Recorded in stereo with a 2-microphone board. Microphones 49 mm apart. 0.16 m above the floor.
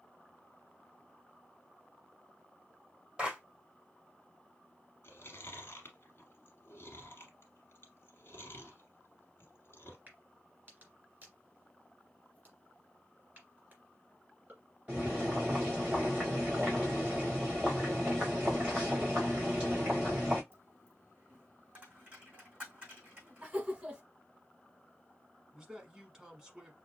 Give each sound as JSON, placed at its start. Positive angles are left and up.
{"t": 3.2, "sound": "a clap", "side_deg": -20, "distance_m": 3.0}
{"t": 5.0, "sound": "chewing", "side_deg": 55, "distance_m": 1.7}
{"t": 10.1, "sound": "a crack", "side_deg": -35, "distance_m": 2.5}
{"t": 14.9, "sound": "boiling", "side_deg": -25, "distance_m": 4.0}
{"t": 20.5, "sound": "a dropped coin", "side_deg": -25, "distance_m": 4.0}
{"t": 23.4, "sound": "laughter", "side_deg": -20, "distance_m": 1.7}
{"t": 25.5, "sound": "a man speaking", "side_deg": -15, "distance_m": 1.2}